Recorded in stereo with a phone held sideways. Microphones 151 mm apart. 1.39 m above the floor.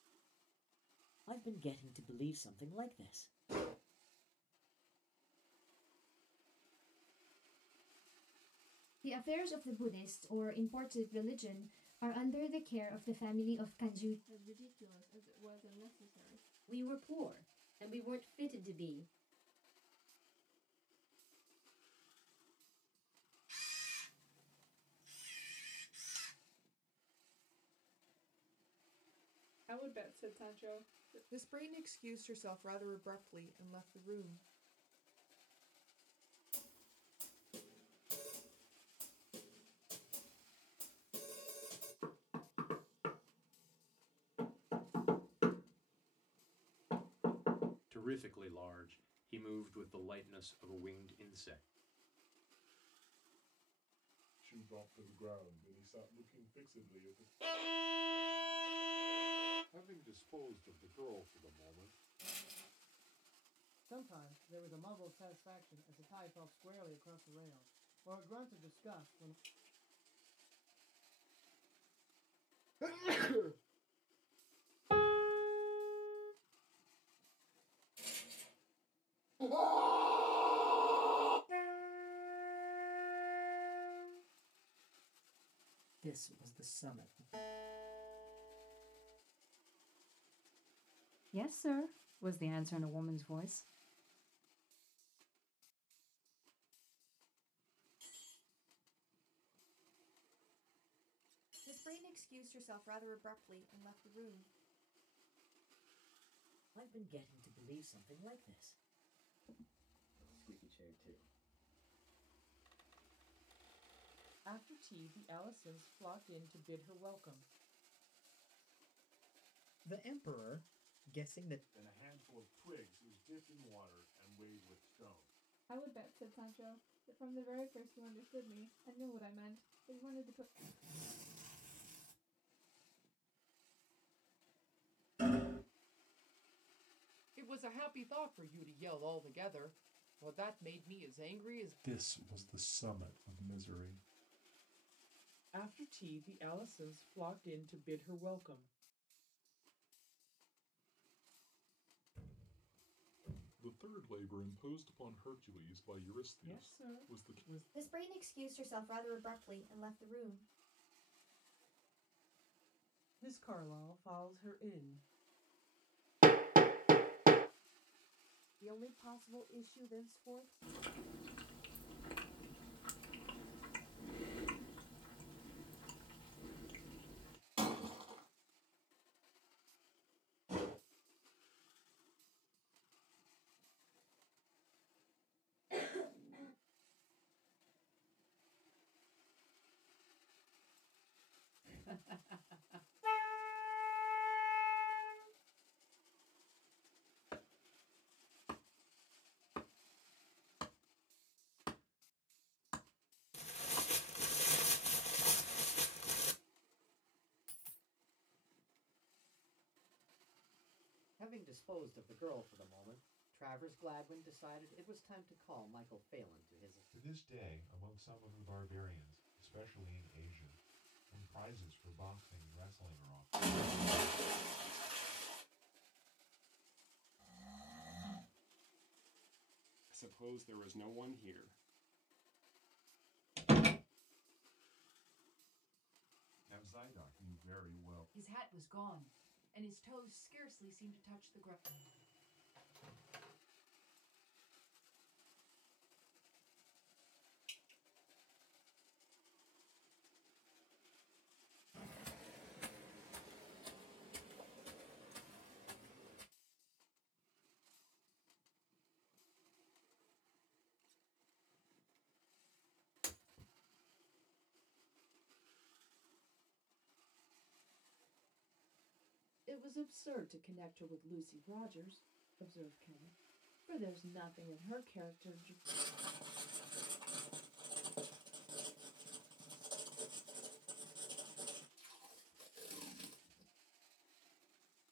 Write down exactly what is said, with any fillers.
I've been getting to believe something like this. The affairs of the Buddhist or imported religion are under the care of the family of Kanju. As ridiculous as it was unnecessary. We were poor, and we weren't fitted to be. I would bet, said Sancho. Miss Brayton excused herself rather abruptly and left the room. Terrifically large, he moved with the lightness of a winged insect. She dropped to the ground, and he sat looking fixedly at the... Having disposed of the girl for the moment... Sometimes there was a mumble of satisfaction as the tie fell squarely across the rail, or a grunt of disgust when... This was the summit. Yes, sir, was the answer in a woman's voice. Miss Brayton excused herself rather abruptly and left the room. I've been getting to believe something like this. Squeaky chair, too. After tea, the Allisons flocked in to bid her welcome. The Emperor, guessing that... And a handful of twigs was dipped in water and weighed with stone. I would bet, said Sancho, that from the very first you understood me and knew what I meant, that you wanted to put... It was a happy thought for you to yell all together, but that made me as angry as... This was the summit of misery. After tea, the Allisons flocked in to bid her welcome. The third labor imposed upon Hercules by Eurystheus yes, sir. was the... Was... Miss Brayton excused herself rather abruptly and left the room. Miss Carlyle followed her in. The only possible issue thenceforth... Having disposed of the girl for the moment, Travers Gladwin decided it was time to call Michael Phelan to his... To this day, among some of the barbarians, especially in Asia, when prizes for boxing and wrestling are offered. I suppose there was no one here. Now Zydoc knew very well. His hat was gone, and his toes scarcely seemed to touch the ground. It was absurd to connect her with Lucy Rogers, observed Kenneth, for there's nothing in her character...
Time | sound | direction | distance
1.3 | a man speaking | 45° left (ahead or behind) | 0.6 m
3.5 | a whoosh | 75° right (ahead or behind) | 2.5 m
9.0 | a woman speaking | 65° left (ahead or behind) | 0.8 m
14.3 | a woman speaking | 80° right | 3 m
16.7 | a woman speaking | 65° right (ahead or behind) | 1.2 m
23.5 | a camera shutter | 55° right (ahead or behind) | 1.3 m
29.7 | a woman speaking | 60° right (ahead or behind) | 1.1 m
31.3 | a woman speaking | 75° right (ahead or behind) | 0.6 m
36.5 | a snare drum | 35° right (ahead or behind) | 1.9 m
42.0 | knocking | 45° left (ahead or behind) | 1.3 m
47.9 | a man speaking | centre (ahead or behind) | 1.0 m
54.4 | a man speaking | 35° right (ahead or behind) | 1.8 m
57.4 | a violin | 40° right (ahead or behind) | 1.1 m
59.7 | a man speaking | 55° right (ahead or behind) | 2.5 m
62.2 | a rattle | centre (ahead or behind) | 0.7 m
63.9 | a man speaking | 25° right (ahead or behind) | 0.7 m
69.4 | dripping | 40° right (ahead or behind) | 2.5 m
72.8 | a sneeze | 5° left (ahead or behind) | 0.7 m
74.9 | a piano | 45° right (ahead or behind) | 0.6 m
78.0 | a rattle | 35° right (ahead or behind) | 1.8 m
79.4 | a scream | 25° right (ahead or behind) | 1.0 m
81.5 | a flute | 60° left (ahead or behind) | 0.5 m
86.0 | a man speaking | 75° right (ahead or behind) | 1.0 m
87.3 | a guitar | 65° right (ahead or behind) | 2 m
91.3 | a woman speaking | 10° left (ahead or behind) | 0.7 m
98.0 | cutlery clinking | 75° right (ahead or behind) | 1.7 m
101.7 | a woman speaking | 65° right (ahead or behind) | 0.9 m
106.8 | a man speaking | 75° right (ahead or behind) | 1.2 m
109.5 | a squeak | 30° left (ahead or behind) | 1.2 m
114.5 | a woman speaking | 30° right (ahead or behind) | 0.8 m
119.8 | a man speaking | 65° left (ahead or behind) | 0.5 m
121.7 | a man speaking | 35° right (ahead or behind) | 2 m
125.7 | a woman speaking | 30° right (ahead or behind) | 0.8 m
130.6 | tearing paper | 60° right (ahead or behind) | 0.7 m
135.2 | hammering | 65° right (ahead or behind) | 3 m
137.4 | a woman speaking | 60° right (ahead or behind) | 0.6 m
141.8 | a man speaking | 70° right (ahead or behind) | 0.8 m
145.5 | a woman speaking | 65° right (ahead or behind) | 1.2 m
152.2 | a thud | centre (ahead or behind) | 1.5 m
153.6 | a man speaking | 40° left (ahead or behind) | 0.7 m
156.4 | a woman speaking | 55° left (ahead or behind) | 0.7 m
157.7 | a woman speaking | 40° right (ahead or behind) | 2.5 m
163.2 | a woman speaking | 20° left (ahead or behind) | 1.3 m
166.2 | hammering | 70° right (ahead or behind) | 0.5 m
168.6 | a woman speaking | 20° left (ahead or behind) | 0.8 m
170.6 | chewing | 35° left (ahead or behind) | 0.9 m
177.6 | breaking glass | 40° right (ahead or behind) | 1.0 m
180.5 | a whoosh | 50° right (ahead or behind) | 2.5 m
185.7 | a cough | 70° right (ahead or behind) | 2 m
191.6 | laughter | 65° right (ahead or behind) | 2 m
193.0 | a flute | centre (ahead or behind) | 1.3 m
197.3 | chopping | 30° left (ahead or behind) | 1.1 m
203.3 | tearing paper | 45° left (ahead or behind) | 0.5 m
207.5 | a dropped coin | centre (ahead or behind) | 1.7 m
211.2 | a man speaking | 70° right (ahead or behind) | 1.6 m
216.9 | a man speaking | 50° right (ahead or behind) | 3 m
223.3 | a splash | 40° right (ahead or behind) | 1.6 m
227.2 | snoring | 15° right (ahead or behind) | 0.8 m
229.9 | a man speaking | 55° right (ahead or behind) | 0.7 m
233.4 | a door slam | 45° right (ahead or behind) | 0.7 m
236.5 | a man speaking | 45° right (ahead or behind) | 2.5 m
238.1 | a woman speaking | 60° right (ahead or behind) | 3 m
241.7 | a microwave | 10° right (ahead or behind) | 0.6 m
247.5 | dripping | 50° right (ahead or behind) | 2 m
251.7 | footsteps | 15° left (ahead or behind) | 1.4 m
263.0 | breaking glass | 35° right (ahead or behind) | 2 m
269.5 | a woman speaking | 70° right (ahead or behind) | 1.4 m
275.6 | writing | 30° right (ahead or behind) | 0.6 m
281.8 | tape being pulled | 35° right (ahead or behind) | 1.6 m